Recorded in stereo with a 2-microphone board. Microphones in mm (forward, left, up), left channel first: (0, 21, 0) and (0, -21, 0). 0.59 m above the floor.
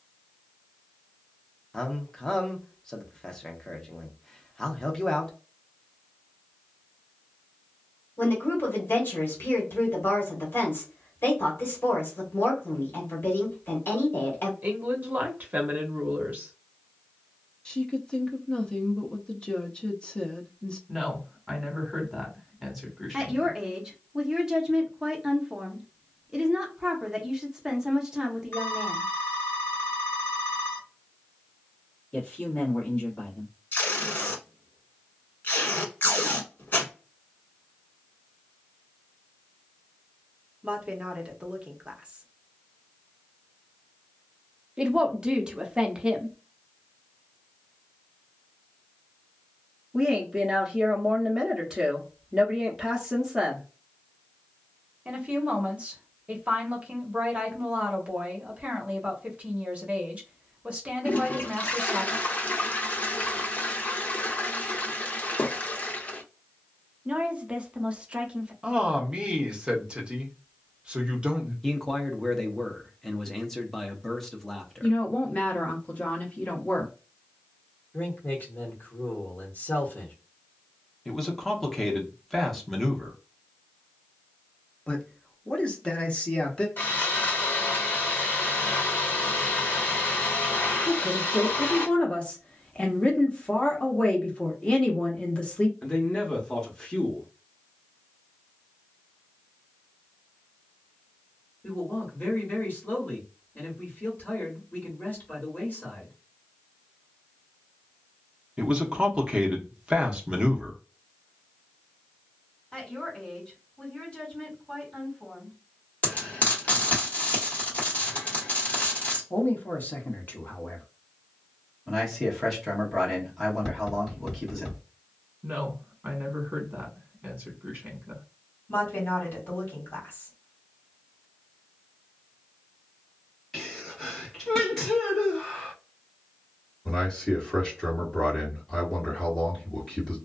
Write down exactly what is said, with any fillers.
Come, come, said the professor encouragingly. I'll help you out. When the group of adventurers peered through the bars of the fence, they thought this forest looked more gloomy and forbidding than any they had ever. England liked feminine rulers. She could think of nothing but what the judge had said. No, I never heard that, answered Grushenka. At your age, with your judgment quite unformed, it is not proper that you should spend so much time with a young man. Yet few men were injured by them. Matvey nodded at the looking glass. It won't do to offend him. We ain't been out here more than a minute or two. Nobody ain't passed since then. In a few moments, a fine-looking, bright-eyed mulatto boy, apparently about fifteen years of age, was standing by his master's side. Nor is this the most striking... Ah, me, said Titty. So you don't... He inquired where they were, and was answered by a burst of laughter. You know, it won't matter, Uncle John, if you don't work. Drink makes men cruel and selfish. It was a complicated, fast maneuver. But what is that I see out there? He could have killed every one of us and ridden far away before anyone in the sleep... And they never thought of fuel. We will walk very, very slowly, and if we feel tired, we can rest by the wayside. It was a complicated, fast maneuver. At your age, with your judgment quite unformed. Only for a second or two, however. When I see a fresh drummer brought in, I wonder how long he will keep us in. No, I never heard that, answered Grushenka. Matvey nodded at the looking glass. When I see a fresh drummer brought in, I wonder how long he will keep us...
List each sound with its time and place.
1.7 s a man speaking: 15° left (ahead or behind), 0.7 m
8.2 s a woman speaking: 60° left (ahead or behind), 1.4 m
14.6 s a woman speaking: 40° right (ahead or behind), 0.8 m
17.6 s a woman speaking: 25° left (ahead or behind), 0.6 m
20.9 s a woman speaking: 5° left (ahead or behind), 1.2 m
23.1 s a woman speaking: 15° right (ahead or behind), 0.8 m
28.5 s a phone ringing: 70° left (ahead or behind), 0.8 m
32.1 s a man speaking: 30° left (ahead or behind), 1.3 m
33.7 s tape being pulled: 45° left (ahead or behind), 1.1 m
40.6 s a woman speaking: 25° right (ahead or behind), 0.7 m
44.8 s a woman speaking: 20° right (ahead or behind), 0.6 m
49.9 s a woman speaking: 5° right (ahead or behind), 0.7 m
55.0 s a woman speaking: 30° right (ahead or behind), 1.0 m
61.0 s a toilet flushing: 40° left (ahead or behind), 0.6 m
67.0 s a woman speaking: 25° right (ahead or behind), 0.7 m
68.6 s a man speaking: 20° right (ahead or behind), 0.8 m
71.6 s a man speaking: 10° left (ahead or behind), 0.6 m
74.8 s a woman speaking: 35° left (ahead or behind), 1.0 m
77.9 s a man speaking: 45° left (ahead or behind), 1.2 m
81.0 s a man speaking: 5° left (ahead or behind), 0.8 m
84.9 s a man speaking: 30° left (ahead or behind), 0.8 m
86.8 s sawing: 50° left (ahead or behind), 1.2 m
90.9 s a woman speaking: 25° left (ahead or behind), 0.9 m
95.8 s a man speaking: 20° left (ahead or behind), 0.8 m
101.6 s a man speaking: 40° left (ahead or behind), 1.5 m
108.6 s a man speaking: 20° right (ahead or behind), 0.7 m
112.7 s a woman speaking: 25° left (ahead or behind), 1.9 m
116.0 s frying: 40° left (ahead or behind), 1.4 m
119.3 s a man speaking: 45° left (ahead or behind), 0.9 m
121.9 s a man speaking: 5° left (ahead or behind), 1.2 m
123.7 s tapping: 10° left (ahead or behind), 1.4 m
125.4 s a woman speaking: 40° right (ahead or behind), 1.1 m
128.7 s a woman speaking: 55° left (ahead or behind), 1.6 m
133.5 s a sneeze: 10° left (ahead or behind), 1.3 m
136.8 s a man speaking: 20° left (ahead or behind), 1.5 m